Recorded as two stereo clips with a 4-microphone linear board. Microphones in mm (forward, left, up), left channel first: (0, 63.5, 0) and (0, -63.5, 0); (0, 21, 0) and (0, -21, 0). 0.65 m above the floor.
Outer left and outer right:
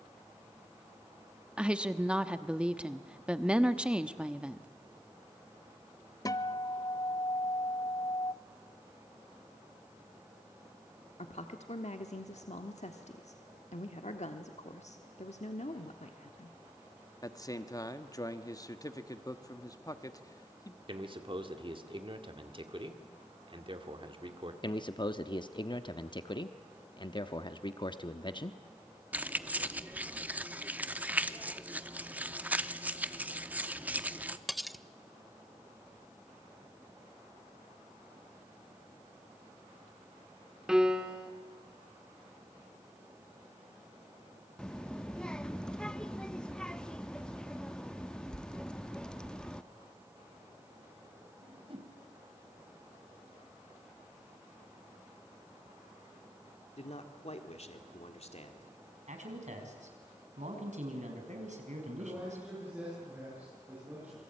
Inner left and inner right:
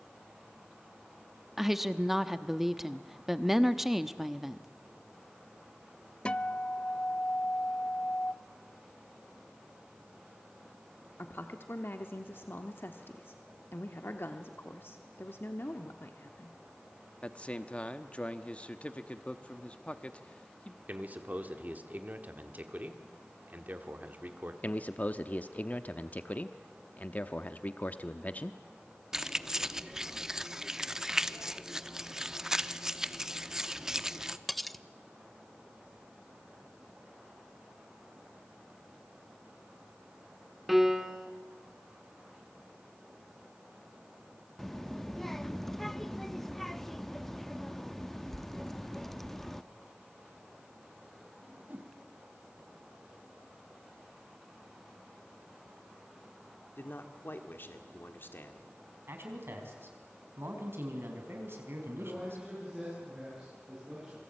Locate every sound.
1.6 s a woman speaking: 5° right (ahead or behind), 1.0 m
6.2 s a guitar: 25° left (ahead or behind), 0.5 m
11.2 s a woman speaking: 60° left (ahead or behind), 1.2 m
17.2 s a man speaking: 30° left (ahead or behind), 1.2 m
20.9 s a man speaking: 40° right (ahead or behind), 2.0 m
24.6 s a man speaking: 40° left (ahead or behind), 0.8 m
29.1 s keys jangling: 10° right (ahead or behind), 0.7 m
34.5 s cutlery clinking: centre (ahead or behind), 0.5 m
40.7 s a piano: 5° right (ahead or behind), 1.6 m
44.6 s a child speaking: 5° left (ahead or behind), 0.6 m
51.4 s a whoosh: 45° right (ahead or behind), 2.5 m
56.8 s a man speaking: 55° left (ahead or behind), 2.0 m
59.1 s a man speaking: 65° right (ahead or behind), 4.5 m
61.9 s a man speaking: 15° right (ahead or behind), 10 m